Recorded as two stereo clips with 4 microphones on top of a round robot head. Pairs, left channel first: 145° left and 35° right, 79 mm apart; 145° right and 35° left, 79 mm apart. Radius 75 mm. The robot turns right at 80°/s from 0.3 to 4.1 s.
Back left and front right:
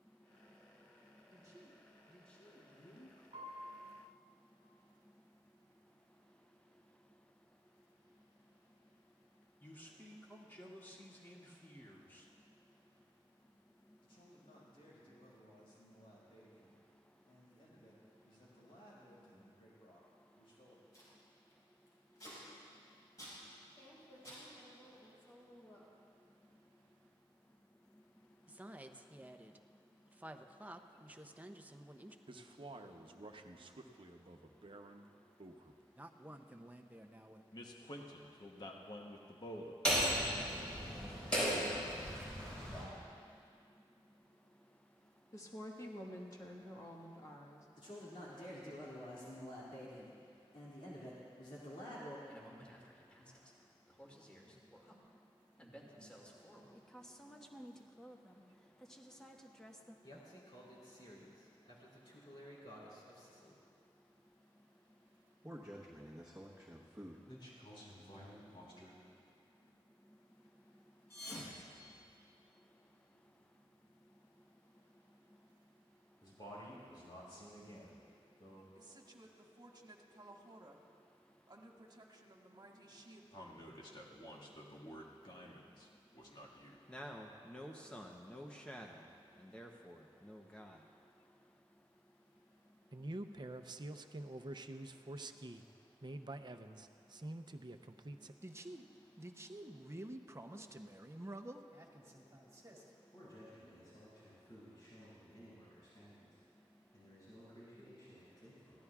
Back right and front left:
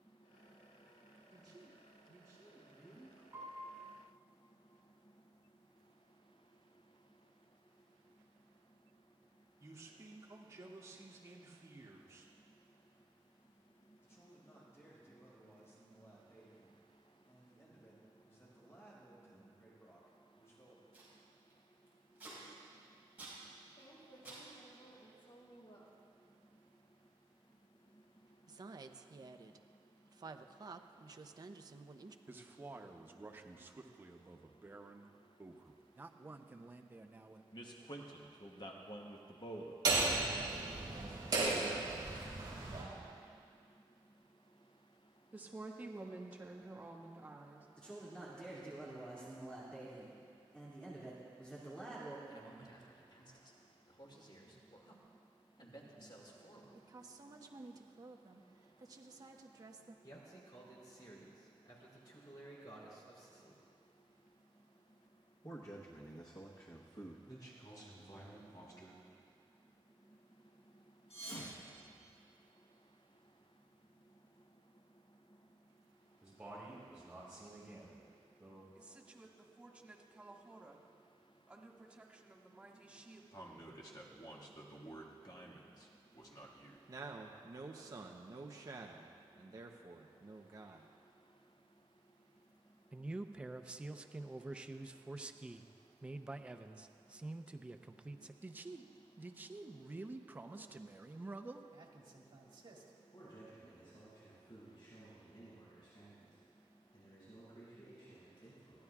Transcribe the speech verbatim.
Did you, did you really cry? You speak of jealousies and fears. The children did not dare to do otherwise than the lad bade him. And the end of it is that the lad lived in the great rock, which Philip. Besides, he added, five o'clock, Monsieur Stangerson won't interest. His flyer was rushing swiftly above a barren oak. Not one can land there now. And Miss Quinton killed that one with the bow. The swarthy woman turned her almond eyes. The troll did not dare to do otherwise than the lad bade him. And the end of it is that the lad will... In a moment after the dances, the horses' ears were up and bent themselves forward. It cost so much money to clothe them that she decided to dress them. Yangtze called it Ceres, after the tutelary goddess of Sicily. Or judgment in the selection of food. Then she calls him vile impostor. His body was not seen again, though... It's situate the fortunate Kalahora, under protection of the mighty shield. Tom noticed at once that the word diamonds was not used. Now, no sun, no shadow, and therefore no God. A new pair of sealskin overshoes for ski, made by Evans, seemed to be a complete success. Did she, did she really promise to marry him, Ruggles? Atkinson found insist. Poor judgment in the selection of food is shown in any worker's family, and there is no appreciation of it.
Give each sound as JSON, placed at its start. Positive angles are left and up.
{"t": 1.3, "sound": "a man speaking", "azimuth_deg": -5, "distance_m": 1.5}
{"t": 3.3, "sound": "a piano", "azimuth_deg": -20, "distance_m": 6.0}
{"t": 9.6, "sound": "a man speaking", "azimuth_deg": 80, "distance_m": 2.5}
{"t": 14.0, "sound": "a man speaking", "azimuth_deg": 155, "distance_m": 5.0}
{"t": 20.9, "sound": "tape being pulled", "azimuth_deg": 100, "distance_m": 5.5}
{"t": 23.8, "sound": "a woman speaking", "azimuth_deg": -155, "distance_m": 5.0}
{"t": 28.5, "sound": "a woman speaking", "azimuth_deg": 35, "distance_m": 0.7}
{"t": 32.3, "sound": "a man speaking", "azimuth_deg": -35, "distance_m": 0.9}
{"t": 36.0, "sound": "a man speaking", "azimuth_deg": 10, "distance_m": 0.6}
{"t": 37.5, "sound": "a man speaking", "azimuth_deg": 180, "distance_m": 1.0}
{"t": 39.9, "sound": "hammering", "azimuth_deg": 70, "distance_m": 5.0}
{"t": 45.3, "sound": "a woman speaking", "azimuth_deg": 100, "distance_m": 1.4}
{"t": 47.8, "sound": "a man speaking", "azimuth_deg": 135, "distance_m": 2.5}
{"t": 52.3, "sound": "a man speaking", "azimuth_deg": -140, "distance_m": 2.0}
{"t": 56.7, "sound": "a woman speaking", "azimuth_deg": 65, "distance_m": 1.2}
{"t": 60.0, "sound": "a man speaking", "azimuth_deg": 175, "distance_m": 3.5}
{"t": 65.4, "sound": "a man speaking", "azimuth_deg": -115, "distance_m": 1.1}
{"t": 67.3, "sound": "a man speaking", "azimuth_deg": 170, "distance_m": 4.5}
{"t": 71.1, "sound": "a thud", "azimuth_deg": -155, "distance_m": 4.5}
{"t": 76.2, "sound": "a man speaking", "azimuth_deg": 110, "distance_m": 5.0}
{"t": 78.7, "sound": "a woman speaking", "azimuth_deg": -40, "distance_m": 1.4}
{"t": 83.3, "sound": "a man speaking", "azimuth_deg": 175, "distance_m": 1.9}
{"t": 86.9, "sound": "a man speaking", "azimuth_deg": 70, "distance_m": 0.8}
{"t": 92.9, "sound": "a man speaking", "azimuth_deg": -45, "distance_m": 0.6}
{"t": 98.4, "sound": "a man speaking", "azimuth_deg": -15, "distance_m": 0.7}
{"t": 101.7, "sound": "a man speaking", "azimuth_deg": 20, "distance_m": 2.0}
{"t": 103.1, "sound": "a man speaking", "azimuth_deg": -175, "distance_m": 6.5}